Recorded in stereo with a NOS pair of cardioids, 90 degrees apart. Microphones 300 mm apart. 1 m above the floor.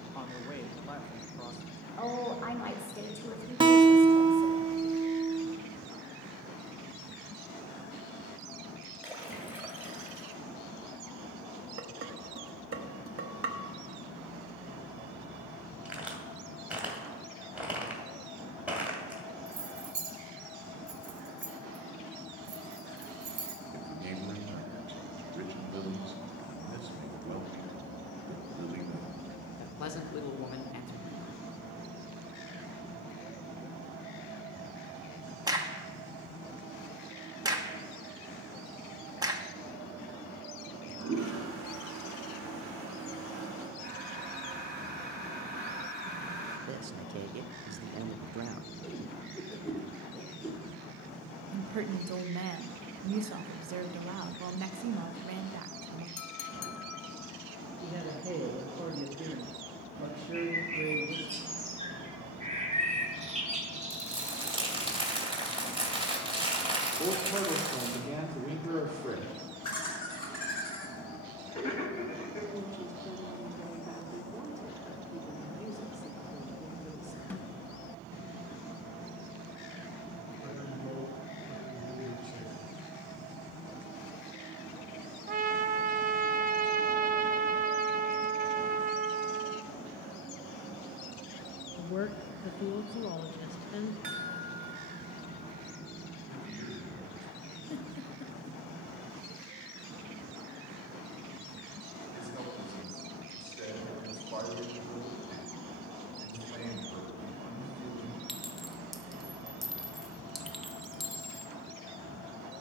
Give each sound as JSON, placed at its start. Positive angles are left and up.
{"t": 0.1, "sound": "a man speaking", "azimuth_deg": 10, "distance_m": 1.2}
{"t": 2.0, "sound": "a woman speaking", "azimuth_deg": 10, "distance_m": 1.4}
{"t": 3.6, "sound": "a guitar", "azimuth_deg": -15, "distance_m": 0.8}
{"t": 9.0, "sound": "a splash", "azimuth_deg": -5, "distance_m": 2.5}
{"t": 11.8, "sound": "dishes clattering", "azimuth_deg": -45, "distance_m": 1.0}
{"t": 15.8, "sound": "a crack", "azimuth_deg": -5, "distance_m": 2.5}
{"t": 19.5, "sound": "keys jangling", "azimuth_deg": -70, "distance_m": 1.9}
{"t": 23.7, "sound": "a man speaking", "azimuth_deg": -35, "distance_m": 1.4}
{"t": 29.6, "sound": "a man speaking", "azimuth_deg": 65, "distance_m": 1.0}
{"t": 35.5, "sound": "a crack", "azimuth_deg": -10, "distance_m": 1.0}
{"t": 40.6, "sound": "a toilet flushing", "azimuth_deg": -70, "distance_m": 2.5}
{"t": 43.8, "sound": "breathing", "azimuth_deg": -30, "distance_m": 4.0}
{"t": 46.7, "sound": "a man speaking", "azimuth_deg": -60, "distance_m": 0.6}
{"t": 48.8, "sound": "a whoosh", "azimuth_deg": 0, "distance_m": 1.8}
{"t": 51.5, "sound": "a woman speaking", "azimuth_deg": -65, "distance_m": 0.8}
{"t": 56.2, "sound": "a clink", "azimuth_deg": 70, "distance_m": 0.5}
{"t": 57.8, "sound": "a man speaking", "azimuth_deg": -35, "distance_m": 1.2}
{"t": 60.3, "sound": "a bird", "azimuth_deg": -25, "distance_m": 2.5}
{"t": 63.9, "sound": "crumpling", "azimuth_deg": -15, "distance_m": 2.5}
{"t": 67.0, "sound": "a man speaking", "azimuth_deg": -5, "distance_m": 1.8}
{"t": 69.6, "sound": "laughter", "azimuth_deg": 15, "distance_m": 1.7}
{"t": 72.5, "sound": "a woman speaking", "azimuth_deg": -10, "distance_m": 2.0}
{"t": 77.3, "sound": "a snare drum", "azimuth_deg": 5, "distance_m": 0.9}
{"t": 80.3, "sound": "a man speaking", "azimuth_deg": -15, "distance_m": 4.0}
{"t": 85.3, "sound": "a trumpet", "azimuth_deg": -30, "distance_m": 0.7}
{"t": 91.8, "sound": "a woman speaking", "azimuth_deg": 50, "distance_m": 0.6}
{"t": 94.0, "sound": "a chime", "azimuth_deg": -40, "distance_m": 1.4}
{"t": 96.3, "sound": "a man speaking", "azimuth_deg": -25, "distance_m": 4.5}
{"t": 97.7, "sound": "a giggle", "azimuth_deg": 25, "distance_m": 0.8}
{"t": 102.1, "sound": "a man speaking", "azimuth_deg": -35, "distance_m": 4.0}
{"t": 108.3, "sound": "a clink", "azimuth_deg": 0, "distance_m": 1.0}